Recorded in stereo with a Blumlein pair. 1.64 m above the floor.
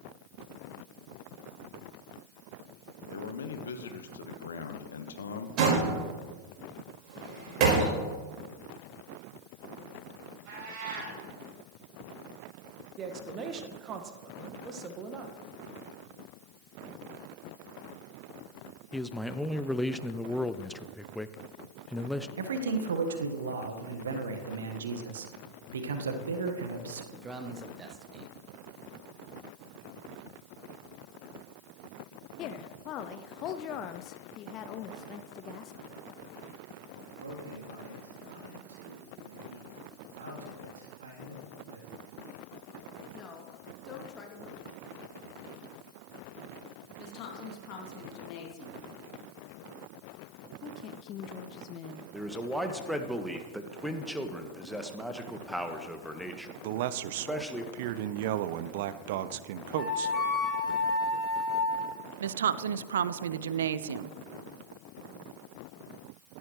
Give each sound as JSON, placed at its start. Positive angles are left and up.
{"t": 3.1, "sound": "a man speaking", "azimuth_deg": 65, "distance_m": 1.2}
{"t": 5.6, "sound": "a door slam", "azimuth_deg": -40, "distance_m": 4.5}
{"t": 10.5, "sound": "a cat meowing", "azimuth_deg": -40, "distance_m": 5.0}
{"t": 13.0, "sound": "a woman speaking", "azimuth_deg": -30, "distance_m": 1.5}
{"t": 18.9, "sound": "a man speaking", "azimuth_deg": 5, "distance_m": 0.6}
{"t": 22.4, "sound": "a man speaking", "azimuth_deg": -65, "distance_m": 1.4}
{"t": 27.1, "sound": "a man speaking", "azimuth_deg": -20, "distance_m": 1.1}
{"t": 32.4, "sound": "a woman speaking", "azimuth_deg": 35, "distance_m": 0.5}
{"t": 37.2, "sound": "a man speaking", "azimuth_deg": -70, "distance_m": 3.0}
{"t": 43.1, "sound": "a woman speaking", "azimuth_deg": 20, "distance_m": 2.5}
{"t": 47.0, "sound": "a woman speaking", "azimuth_deg": 40, "distance_m": 2.5}
{"t": 50.6, "sound": "a woman speaking", "azimuth_deg": 35, "distance_m": 0.9}
{"t": 52.1, "sound": "a man speaking", "azimuth_deg": 0, "distance_m": 1.4}
{"t": 56.6, "sound": "a man speaking", "azimuth_deg": -50, "distance_m": 0.7}
{"t": 59.8, "sound": "a flute", "azimuth_deg": 30, "distance_m": 4.0}
{"t": 62.2, "sound": "a woman speaking", "azimuth_deg": -65, "distance_m": 0.6}